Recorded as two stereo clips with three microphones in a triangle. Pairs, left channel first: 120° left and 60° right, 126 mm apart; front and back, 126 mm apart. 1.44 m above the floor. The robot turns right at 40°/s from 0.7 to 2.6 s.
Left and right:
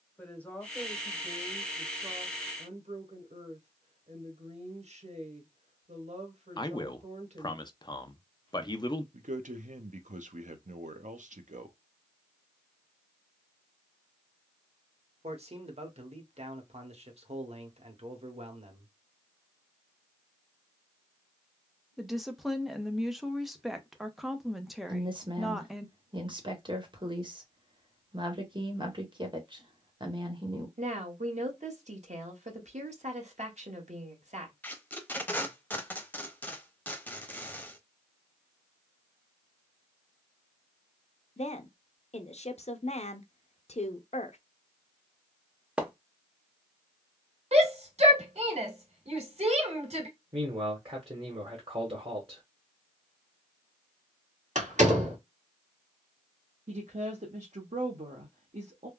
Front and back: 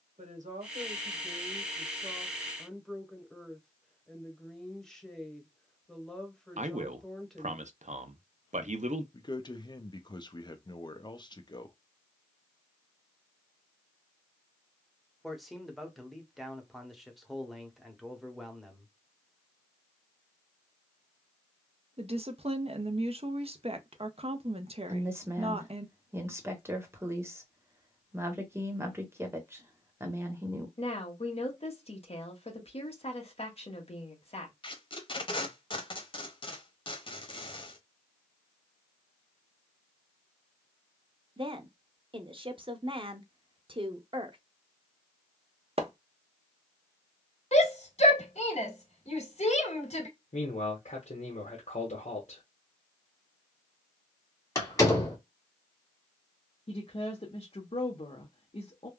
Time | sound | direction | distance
0.2 | a woman speaking | 160° right | 1.2 m
6.6 | a man speaking | 170° left | 0.5 m
9.1 | a man speaking | 55° right | 0.7 m
15.2 | a man speaking | 90° right | 1.0 m
22.0 | a woman speaking | 150° right | 0.6 m
24.9 | a woman speaking | 110° right | 1.0 m
30.8 | a woman speaking | 40° right | 1.3 m
34.6 | tape being pulled | 45° left | 0.6 m
41.4 | a woman speaking | 140° left | 0.7 m
45.8 | a splash | 140° right | 0.8 m
47.5 | a shout | 30° right | 1.6 m
50.3 | a man speaking | 20° right | 1.1 m
54.5 | a door slam | 65° right | 1.9 m
56.7 | a woman speaking | 45° right | 0.9 m